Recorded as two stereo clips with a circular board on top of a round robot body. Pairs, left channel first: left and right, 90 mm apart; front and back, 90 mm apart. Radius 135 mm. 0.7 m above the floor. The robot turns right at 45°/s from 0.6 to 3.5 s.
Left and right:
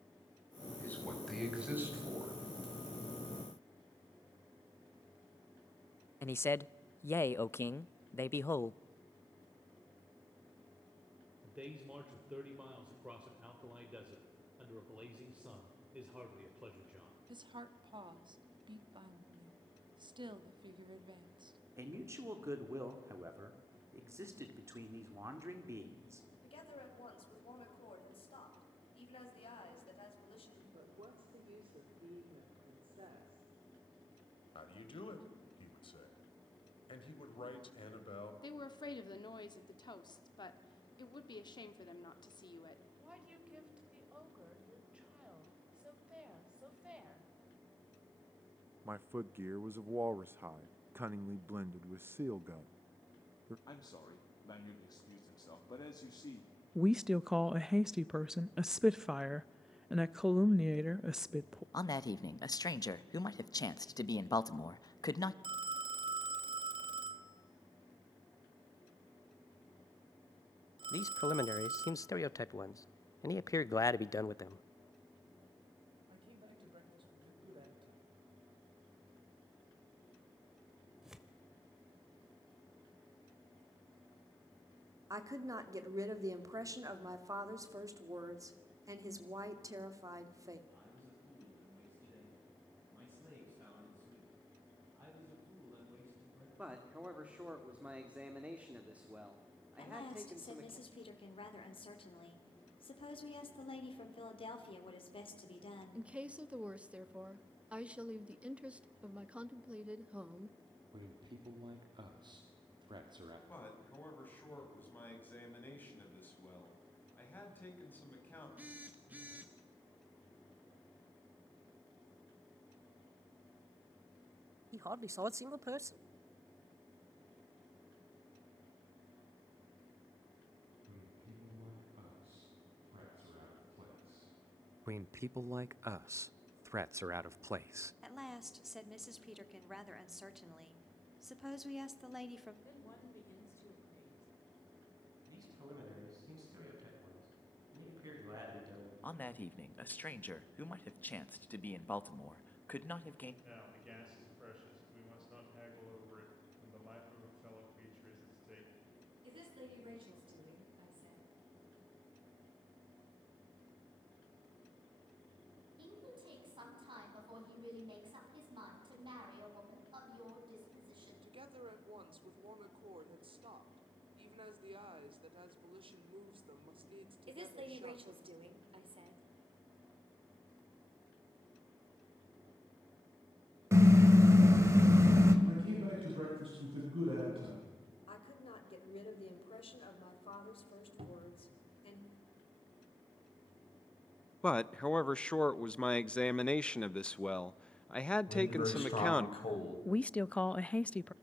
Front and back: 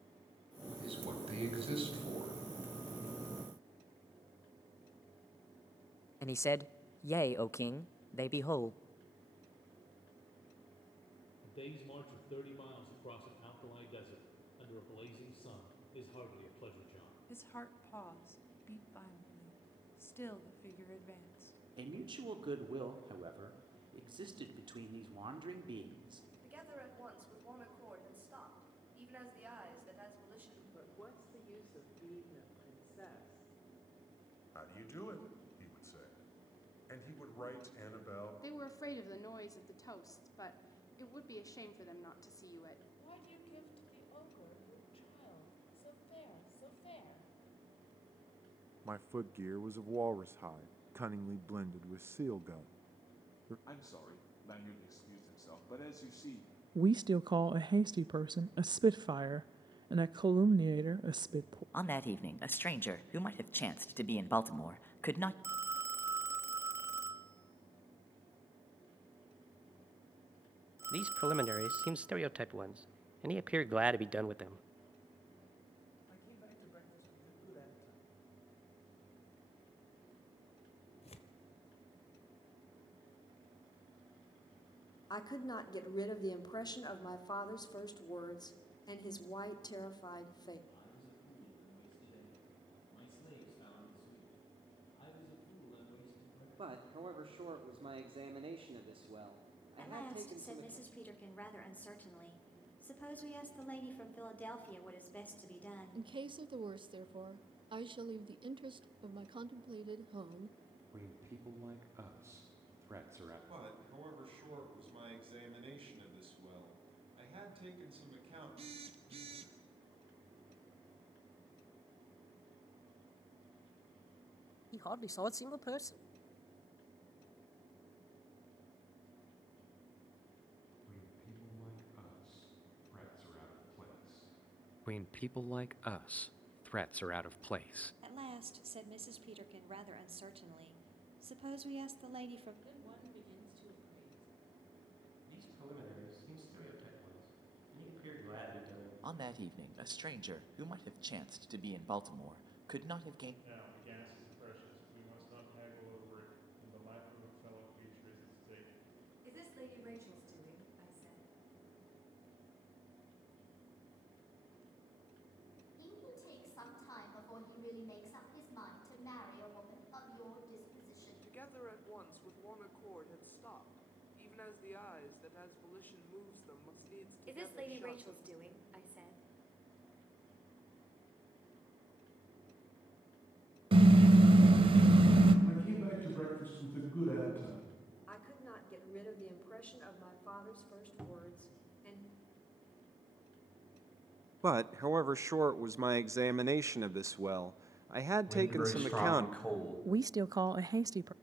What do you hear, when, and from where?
0.8 s a man speaking: 155° left, 6 m; by 2.3 s 135° right, 6 m
6.2 s a man speaking: 40° left, 0.5 m
11.4 s a man speaking: 15° right, 3 m
17.3 s a woman speaking: 65° right, 1.8 m
21.8 s a man speaking: 150° right, 2 m
26.4 s a woman speaking: 110° left, 5.5 m
30.7 s a woman speaking: 75° right, 3 m
34.5 s a man speaking: 60° left, 3.5 m
38.4 s a woman speaking: 50° left, 1.7 m
43.0 s a woman speaking: 10° right, 3.5 m
48.9 s a man speaking: 135° right, 0.5 m
53.7 s a man speaking: 50° left, 2.0 m
56.8 s a woman speaking: 175° right, 0.5 m
61.7 s a man speaking: 60° left, 1.1 m
65.4 s a phone ringing: 120° right, 1.1 m
70.9 s a man speaking: 110° left, 0.6 m
76.1 s a man speaking: 60° right, 4.5 m
81.0 s tearing paper: 5° right, 1.2 m
85.1 s a woman speaking: 40° right, 2.5 m
90.7 s a man speaking: 30° right, 8.5 m
96.6 s a man speaking: 165° right, 2 m
99.8 s a woman speaking: 75° left, 3 m
106.0 s a woman speaking: 165° right, 1.3 m
110.9 s a man speaking: 120° right, 2.5 m
113.5 s a man speaking: 160° left, 5 m
118.6 s a phone buzzing: 165° right, 0.5 m
124.7 s a man speaking: 40° right, 0.6 m
130.9 s a man speaking: 80° right, 7 m
134.9 s a man speaking: 60° right, 0.6 m
138.0 s a woman speaking: 175° right, 1.7 m
142.6 s a woman speaking: 155° left, 3 m
145.3 s a man speaking: 140° right, 6.5 m
149.0 s a man speaking: 155° left, 1.4 m
153.4 s a man speaking: 170° right, 4.5 m
159.2 s a woman speaking: 120° right, 9.5 m
165.8 s a woman speaking: 55° right, 5.5 m
171.2 s a woman speaking: 70° right, 2.5 m
177.3 s a woman speaking: 105° right, 3 m
183.7 s a car horn: 150° right, 2.5 m
185.4 s a man speaking: 70° right, 9.5 m
188.1 s a woman speaking: 75° left, 4.5 m
191.0 s a cupboard door: 100° right, 2.0 m
194.4 s a man speaking: 160° left, 0.7 m
198.3 s a man speaking: 75° left, 4.5 m
199.8 s a woman speaking: 160° left, 0.5 m